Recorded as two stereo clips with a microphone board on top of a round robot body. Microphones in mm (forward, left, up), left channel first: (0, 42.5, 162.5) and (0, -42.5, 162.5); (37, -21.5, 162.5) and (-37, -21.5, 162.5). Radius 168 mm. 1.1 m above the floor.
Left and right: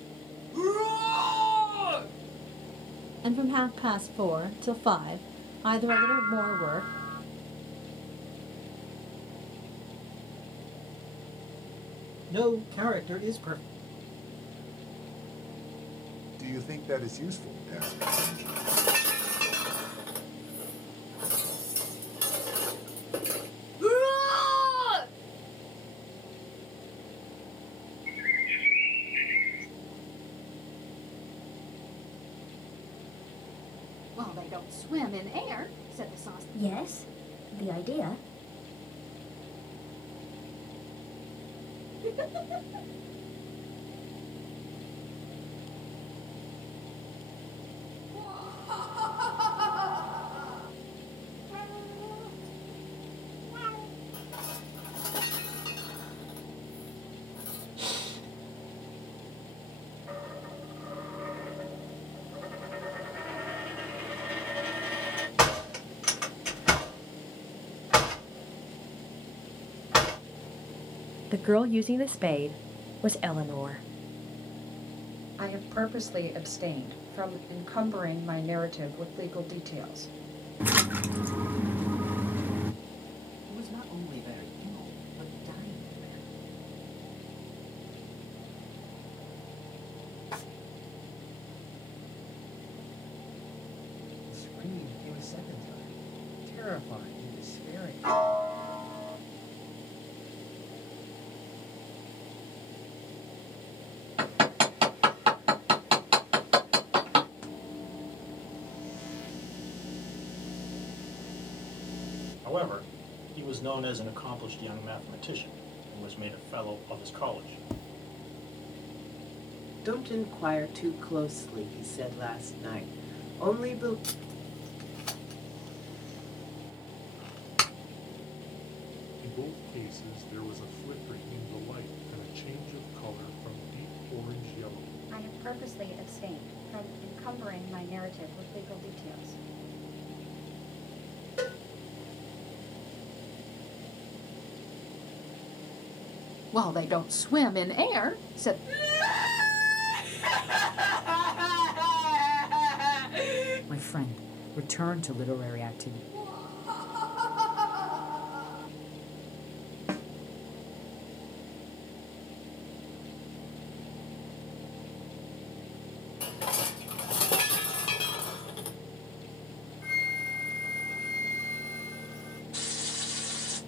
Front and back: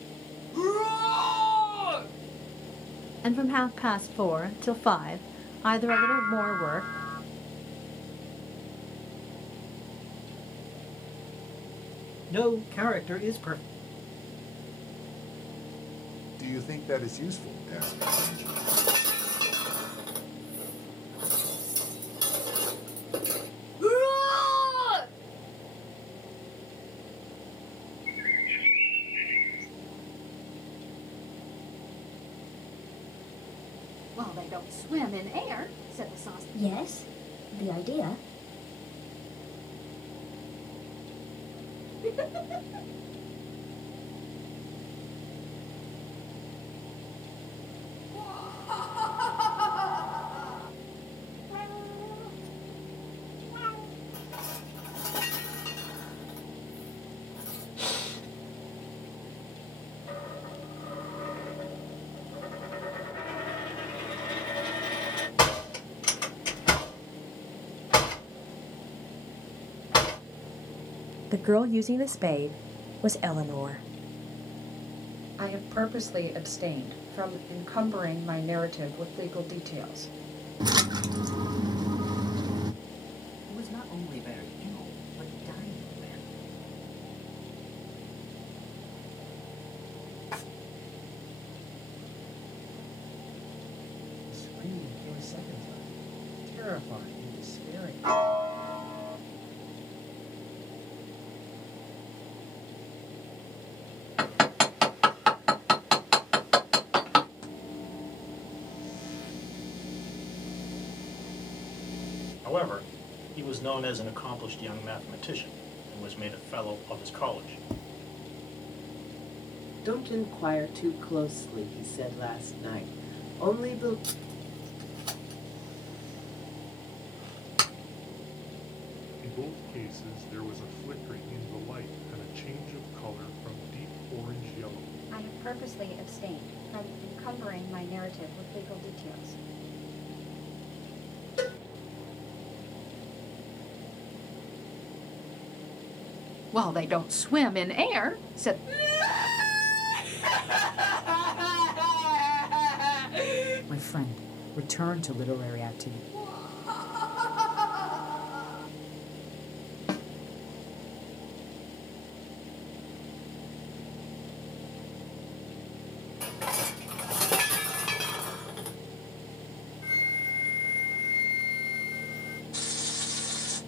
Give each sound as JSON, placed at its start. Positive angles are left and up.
{"t": 0.5, "sound": "a shout", "azimuth_deg": -30, "distance_m": 1.4}
{"t": 3.2, "sound": "a woman speaking", "azimuth_deg": -70, "distance_m": 0.7}
{"t": 5.9, "sound": "a bell", "azimuth_deg": -70, "distance_m": 1.3}
{"t": 12.3, "sound": "a man speaking", "azimuth_deg": -70, "distance_m": 1.0}
{"t": 16.4, "sound": "a man speaking", "azimuth_deg": -40, "distance_m": 0.9}
{"t": 17.8, "sound": "dishes clattering", "azimuth_deg": -155, "distance_m": 1.0}
{"t": 23.8, "sound": "a shout", "azimuth_deg": 10, "distance_m": 1.3}
{"t": 28.1, "sound": "a bird", "azimuth_deg": -15, "distance_m": 2.5}
{"t": 34.1, "sound": "a woman speaking", "azimuth_deg": -135, "distance_m": 0.9}
{"t": 36.5, "sound": "a woman speaking", "azimuth_deg": 25, "distance_m": 1.6}
{"t": 42.0, "sound": "a giggle", "azimuth_deg": -70, "distance_m": 1.6}
{"t": 48.1, "sound": "laughter", "azimuth_deg": -65, "distance_m": 2.0}
{"t": 51.5, "sound": "a cat meowing", "azimuth_deg": -15, "distance_m": 0.5}
{"t": 54.1, "sound": "dishes clattering", "azimuth_deg": 50, "distance_m": 1.1}
{"t": 57.8, "sound": "breathing", "azimuth_deg": -75, "distance_m": 0.8}
{"t": 60.1, "sound": "a dropped coin", "azimuth_deg": -20, "distance_m": 2.0}
{"t": 65.4, "sound": "a door slam", "azimuth_deg": -5, "distance_m": 2.0}
{"t": 71.3, "sound": "a woman speaking", "azimuth_deg": -155, "distance_m": 0.6}
{"t": 75.4, "sound": "a woman speaking", "azimuth_deg": -140, "distance_m": 1.0}
{"t": 80.6, "sound": "a splash", "azimuth_deg": -155, "distance_m": 0.5}
{"t": 83.5, "sound": "a man speaking", "azimuth_deg": -55, "distance_m": 2.5}
{"t": 90.3, "sound": "a drawer", "azimuth_deg": 55, "distance_m": 0.8}
{"t": 94.3, "sound": "a man speaking", "azimuth_deg": 145, "distance_m": 0.9}
{"t": 98.0, "sound": "a piano", "azimuth_deg": -160, "distance_m": 0.9}
{"t": 104.2, "sound": "hammering", "azimuth_deg": -85, "distance_m": 1.4}
{"t": 107.4, "sound": "a microwave", "azimuth_deg": 15, "distance_m": 1.3}
{"t": 112.4, "sound": "a man speaking", "azimuth_deg": -60, "distance_m": 2.0}
{"t": 117.7, "sound": "tapping", "azimuth_deg": 175, "distance_m": 0.6}
{"t": 119.8, "sound": "a woman speaking", "azimuth_deg": 0, "distance_m": 1.7}
{"t": 124.0, "sound": "tape being pulled", "azimuth_deg": 170, "distance_m": 0.6}
{"t": 129.2, "sound": "a man speaking", "azimuth_deg": 75, "distance_m": 0.7}
{"t": 135.1, "sound": "a woman speaking", "azimuth_deg": -5, "distance_m": 1.6}
{"t": 141.4, "sound": "a cowbell", "azimuth_deg": -20, "distance_m": 1.0}
{"t": 146.5, "sound": "a woman speaking", "azimuth_deg": 105, "distance_m": 0.6}
{"t": 148.7, "sound": "crying", "azimuth_deg": 0, "distance_m": 1.9}
{"t": 153.7, "sound": "a man speaking", "azimuth_deg": 35, "distance_m": 0.5}
{"t": 156.1, "sound": "laughter", "azimuth_deg": -40, "distance_m": 2.0}
{"t": 159.9, "sound": "a snare drum", "azimuth_deg": -30, "distance_m": 0.6}
{"t": 166.2, "sound": "dishes clattering", "azimuth_deg": 95, "distance_m": 0.8}
{"t": 169.8, "sound": "a flute", "azimuth_deg": 20, "distance_m": 0.5}
{"t": 172.5, "sound": "frying", "azimuth_deg": -15, "distance_m": 1.1}